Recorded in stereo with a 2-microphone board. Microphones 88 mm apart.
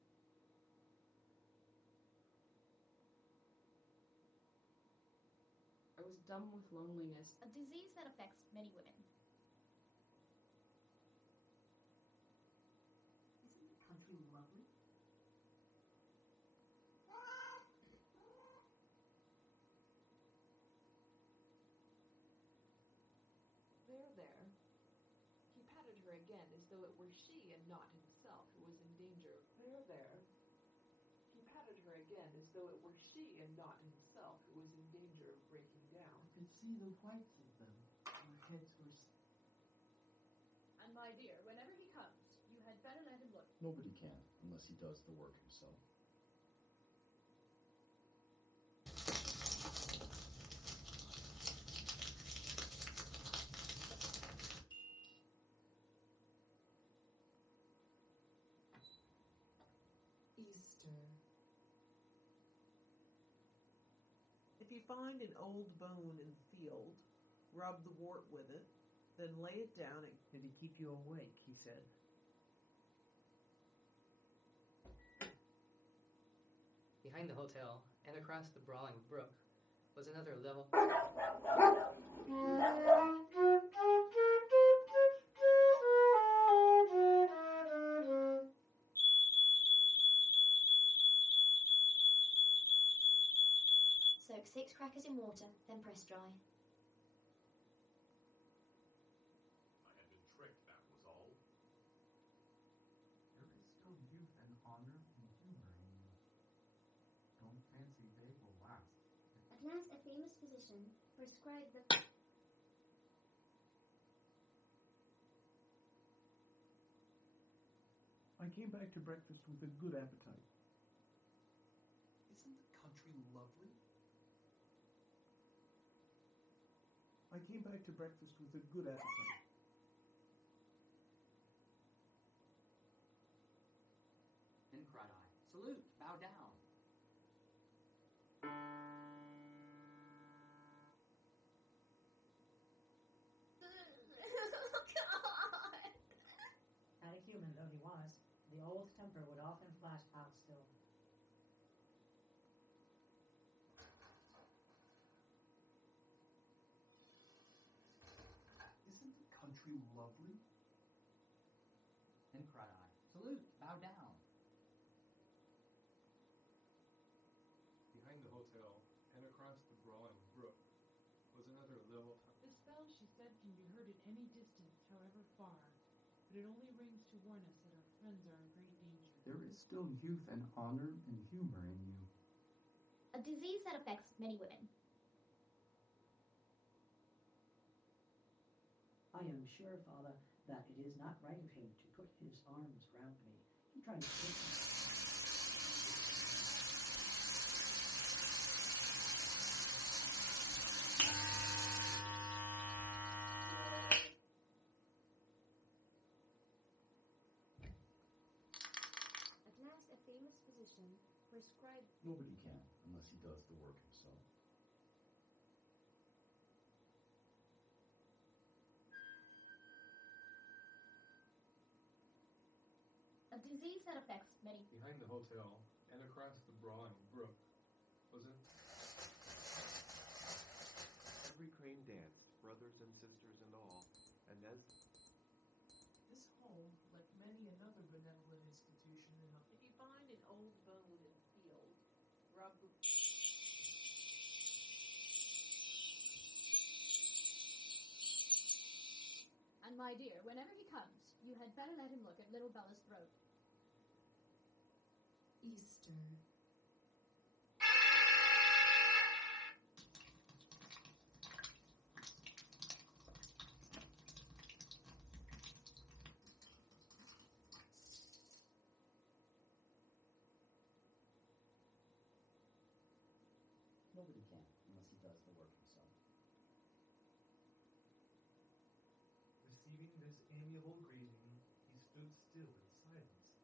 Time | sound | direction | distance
6.0 | a woman speaking | 30° left (ahead or behind) | 1.2 m
7.4 | a woman speaking | 5° left (ahead or behind) | 0.9 m
13.4 | a man speaking | 45° left (ahead or behind) | 2.5 m
17.1 | a cat meowing | 45° left (ahead or behind) | 0.5 m
23.8 | a woman speaking | 15° right (ahead or behind) | 0.6 m
29.5 | a woman speaking | 25° left (ahead or behind) | 1.5 m
36.2 | a woman speaking | 55° left (ahead or behind) | 1.5 m
38.0 | dishes clattering | 35° right (ahead or behind) | 0.9 m
40.8 | a woman speaking | 30° left (ahead or behind) | 2 m
43.6 | a man speaking | 60° left (ahead or behind) | 1.0 m
48.9 | crumpling | centre (ahead or behind) | 0.9 m
54.7 | a chime | 65° left (ahead or behind) | 1.0 m
58.7 | a squeak | centre (ahead or behind) | 0.7 m
60.4 | a woman speaking | 50° left (ahead or behind) | 1.8 m
64.6 | a woman speaking | 35° left (ahead or behind) | 0.6 m
70.3 | a man speaking | 25° left (ahead or behind) | 0.5 m
74.8 | an alarm | 25° left (ahead or behind) | 0.8 m
77.0 | a man speaking | 5° right (ahead or behind) | 0.9 m
80.7 | a dog barking | 25° left (ahead or behind) | 0.9 m
82.3 | a flute | 5° right (ahead or behind) | 2.0 m
89.0 | a fire alarm | 25° left (ahead or behind) | 1.7 m
94.2 | a woman speaking | 5° right (ahead or behind) | 1.2 m
99.8 | a man speaking | 15° left (ahead or behind) | 2 m
103.3 | a man speaking | 40° left (ahead or behind) | 2.5 m
109.5 | a woman speaking | 30° left (ahead or behind) | 1.3 m
111.9 | breaking glass | 80° left | 0.6 m
118.4 | a man speaking | 25° left (ahead or behind) | 0.6 m
122.3 | a man speaking | 5° right (ahead or behind) | 1.1 m
127.3 | a man speaking | 35° left (ahead or behind) | 0.7 m
129.0 | a baby crying | 35° left (ahead or behind) | 0.9 m
134.7 | a man speaking | 5° right (ahead or behind) | 1.9 m
138.4 | a piano | 25° left (ahead or behind) | 1.5 m
143.6 | crying | 40° right (ahead or behind) | 0.7 m
147.0 | a man speaking | 45° left (ahead or behind) | 1.8 m
153.7 | a squeak | 35° right (ahead or behind) | 0.9 m
158.8 | a man speaking | 45° left (ahead or behind) | 2 m
162.3 | a man speaking | 20° right (ahead or behind) | 1.3 m
167.9 | a man speaking | centre (ahead or behind) | 1.9 m
172.4 | a woman speaking | 15° right (ahead or behind) | 0.8 m
179.2 | a man speaking | 40° left (ahead or behind) | 0.8 m
183.1 | a woman speaking | 10° right (ahead or behind) | 0.9 m
189.1 | a man speaking | 25° left (ahead or behind) | 1.1 m
194.0 | frying | 35° left (ahead or behind) | 2.5 m
201.0 | a buzzer | 20° left (ahead or behind) | 0.7 m
207.6 | ticking | 10° left (ahead or behind) | 0.5 m
209.4 | a woman speaking | 30° right (ahead or behind) | 0.7 m
212.0 | a man speaking | 35° left (ahead or behind) | 1.8 m
218.9 | a flute | 45° left (ahead or behind) | 0.7 m
223.3 | a woman speaking | 15° left (ahead or behind) | 1.2 m
224.7 | a man speaking | 65° left (ahead or behind) | 1.2 m
228.4 | tearing paper | 40° left (ahead or behind) | 2.5 m
231.2 | a man speaking | 20° right (ahead or behind) | 0.6 m
233.7 | an alarm clock | 45° left (ahead or behind) | 0.6 m
236.1 | a woman speaking | 40° left (ahead or behind) | 2.5 m
239.5 | a woman speaking | 20° left (ahead or behind) | 1.1 m
242.8 | a drill | 70° left (ahead or behind) | 0.5 m
249.6 | a woman speaking | 40° left (ahead or behind) | 0.6 m
255.4 | a woman speaking | 55° left (ahead or behind) | 1.7 m
257.6 | an alarm | 5° right (ahead or behind) | 1.9 m
259.8 | dripping | 10° right (ahead or behind) | 1.0 m
266.2 | dripping | 50° left (ahead or behind) | 2.5 m
267.7 | a dropped coin | 40° left (ahead or behind) | 2.5 m
273.9 | a man speaking | 40° left (ahead or behind) | 0.9 m
279.4 | a man speaking | 55° left (ahead or behind) | 1.8 m